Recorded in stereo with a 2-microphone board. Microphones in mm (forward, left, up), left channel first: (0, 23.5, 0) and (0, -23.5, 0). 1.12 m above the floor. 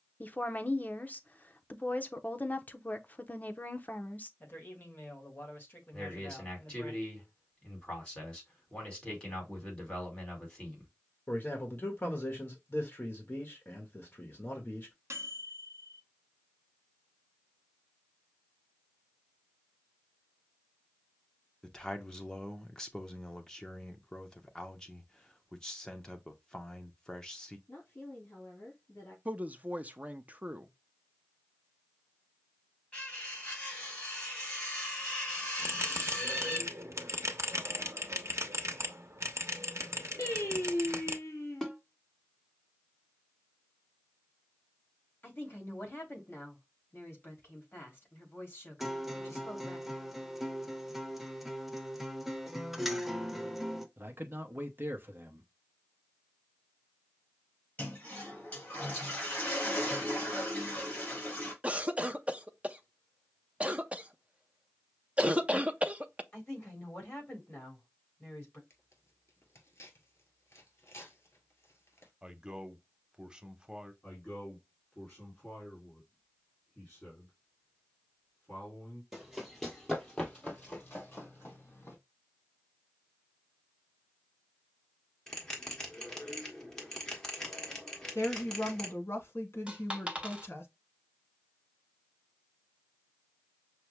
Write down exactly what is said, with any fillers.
Before many years, the boys were old enough to work for the neighboring farmers. At their evening meal, the water was strictly There measured is an out, and the bread. activity in process. One is taken up with the development of a theme. For example, the two propositions, this tree is a beech and this tree is not a beech, The tide was low, exposing a luxuriant growth of algae, which sent up a fine, fresh sea. Not feeling, however, that I... Hoda's voice rang true. I think I know what happened now. Mary's breath came fast, and her voice shook. She spoke back. But I could not wait there for them. I think I know what happened now. Mary's breath. I go for some fire. I go for some firewood, he said, following. There he rumbled a roughly good-humored protest.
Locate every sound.
0.2 s a woman speaking: 35° left (ahead or behind), 0.6 m
4.4 s a man speaking: 40° left (ahead or behind), 1.5 m
5.9 s a man speaking: 20° left (ahead or behind), 2.5 m
11.3 s a man speaking: 35° left (ahead or behind), 1.3 m
15.1 s a microwave: 75° right (ahead or behind), 0.8 m
21.6 s a man speaking: 15° left (ahead or behind), 0.8 m
27.7 s a woman speaking: 45° left (ahead or behind), 2.0 m
29.2 s a woman speaking: 30° right (ahead or behind), 0.5 m
32.9 s cutlery clinking: 25° left (ahead or behind), 2.5 m
35.6 s a bell: 65° right (ahead or behind), 0.8 m
40.2 s singing: 60° left (ahead or behind), 1.6 m
41.6 s a snare drum: 5° left (ahead or behind), 1.2 m
45.2 s a woman speaking: 40° left (ahead or behind), 2.5 m
48.8 s a guitar: 5° right (ahead or behind), 0.5 m
54.0 s a man speaking: 45° right (ahead or behind), 0.7 m
57.8 s a toilet flushing: 30° left (ahead or behind), 3 m
61.6 s a cough: 25° right (ahead or behind), 0.5 m
66.3 s a woman speaking: 35° left (ahead or behind), 3.5 m
68.7 s tearing paper: 60° left (ahead or behind), 1.9 m
72.2 s a man speaking: 15° right (ahead or behind), 0.7 m
74.0 s a man speaking: 20° left (ahead or behind), 2.5 m
79.1 s running footsteps: 10° right (ahead or behind), 1.5 m; by 82.0 s 40° left (ahead or behind), 2.5 m
85.3 s a bell: 10° left (ahead or behind), 1.4 m
88.2 s a woman speaking: 50° left (ahead or behind), 1.8 m
89.7 s a dropped coin: 25° right (ahead or behind), 0.9 m